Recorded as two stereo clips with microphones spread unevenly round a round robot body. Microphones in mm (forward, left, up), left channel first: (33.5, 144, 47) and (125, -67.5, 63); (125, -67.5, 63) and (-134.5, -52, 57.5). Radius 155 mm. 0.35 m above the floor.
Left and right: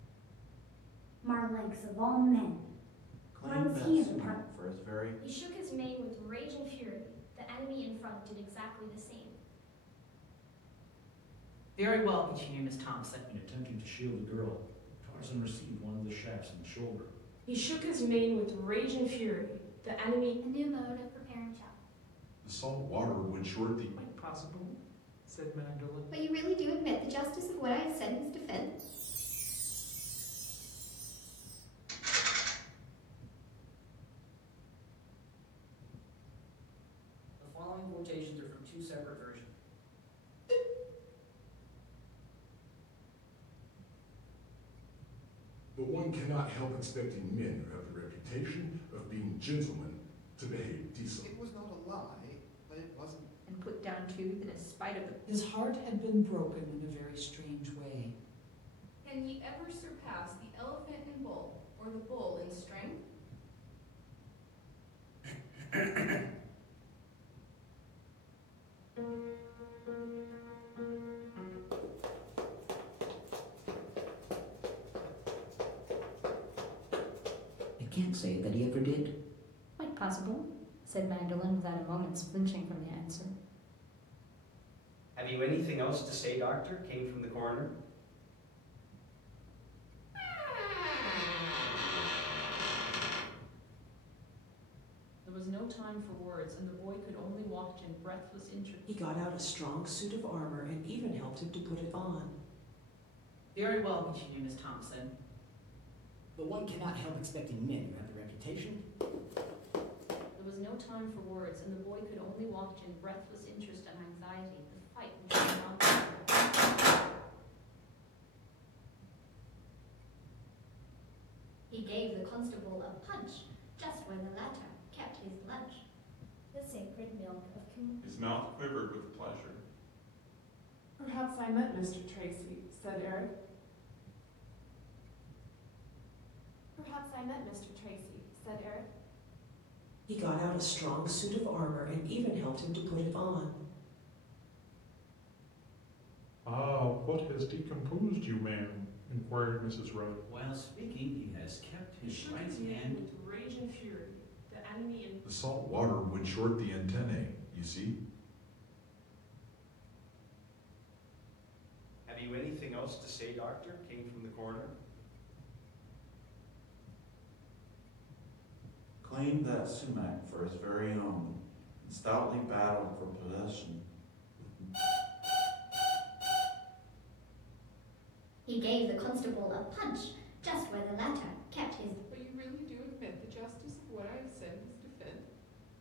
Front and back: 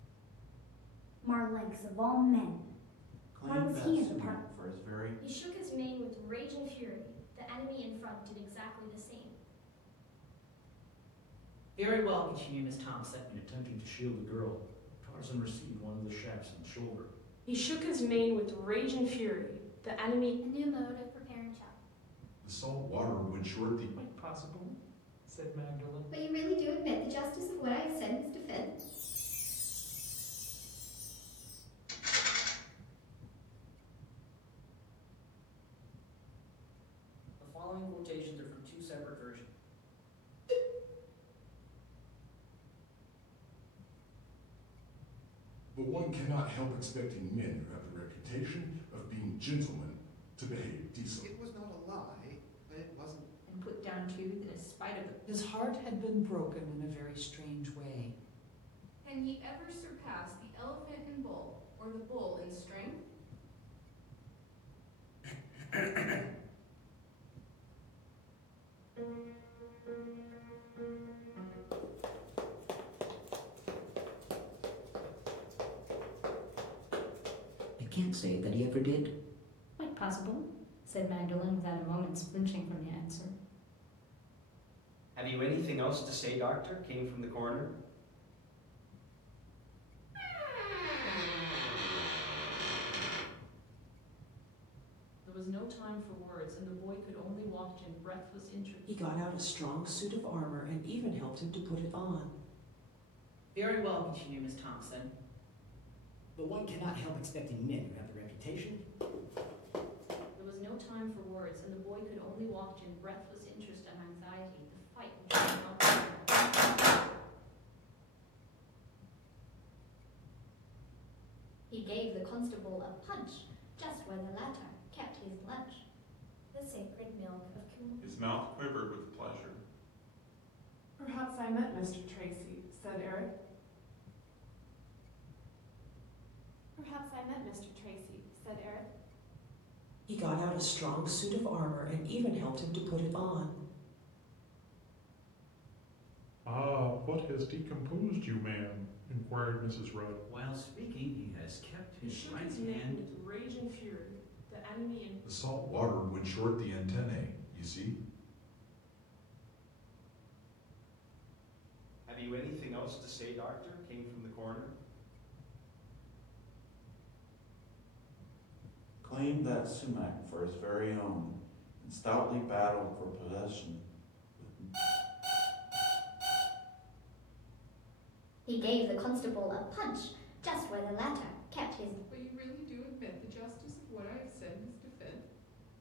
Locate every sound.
1.2 s a woman speaking: 160° right, 1.1 m
3.4 s a man speaking: 140° left, 2.0 m
5.2 s a woman speaking: 160° right, 1.5 m
11.8 s a woman speaking: 125° left, 1.6 m
13.3 s a man speaking: 65° right, 1.6 m
17.5 s a woman speaking: 90° right, 1.4 m
20.4 s a woman speaking: 50° right, 0.8 m
22.4 s a man speaking: 170° left, 1.9 m
24.0 s a woman speaking: 120° left, 1.2 m
26.1 s a woman speaking: 25° left, 1.7 m
28.8 s a chime: 70° right, 1.1 m
31.9 s a rattle: 65° right, 1.5 m
37.4 s a man speaking: 60° right, 1.3 m
40.5 s a cowbell: 160° right, 1.9 m
45.7 s a man speaking: 130° right, 1.5 m
51.2 s a man speaking: 160° left, 1.0 m
53.5 s a woman speaking: 20° left, 0.9 m
55.3 s a woman speaking: 85° right, 1.0 m
59.0 s a woman speaking: 170° left, 2.0 m
65.2 s throat clearing: 45° right, 0.8 m
69.0 s a piano: 125° left, 1.3 m
71.7 s running footsteps: 60° right, 1.0 m; by 77.7 s straight behind, 2.5 m
77.8 s a man speaking: 170° right, 1.1 m
79.8 s a woman speaking: 10° right, 0.8 m
85.2 s a man speaking: 145° right, 1.7 m
90.2 s a squeak: 125° left, 1.4 m
95.2 s a woman speaking: 10° left, 1.3 m
98.9 s a woman speaking: 170° right, 0.8 m
103.5 s a woman speaking: 135° right, 1.9 m
106.4 s a man speaking: 20° right, 0.9 m
109.0 s running footsteps: 60° left, 1.1 m; by 110.3 s 105° left, 1.2 m
110.4 s a woman speaking: 125° left, 1.4 m
115.3 s a clap: 125° right, 1.6 m
121.7 s a woman speaking: 70° right, 1.5 m
126.5 s a woman speaking: 160° right, 1.6 m
128.0 s a man speaking: 135° right, 1.9 m
131.0 s a woman speaking: 75° left, 1.4 m
136.8 s a woman speaking: 150° left, 0.9 m
140.1 s a woman speaking: 120° right, 1.6 m
146.4 s a man speaking: 160° left, 0.9 m
150.3 s a man speaking: 75° left, 1.7 m
152.0 s a woman speaking: 75° right, 1.7 m
155.2 s a man speaking: 15° left, 1.1 m
162.1 s a man speaking: 110° left, 1.1 m
169.0 s a man speaking: 55° right, 1.6 m
174.7 s an alarm clock: 170° left, 1.6 m
178.5 s a woman speaking: 80° right, 1.7 m
182.1 s a woman speaking: 25° right, 1.2 m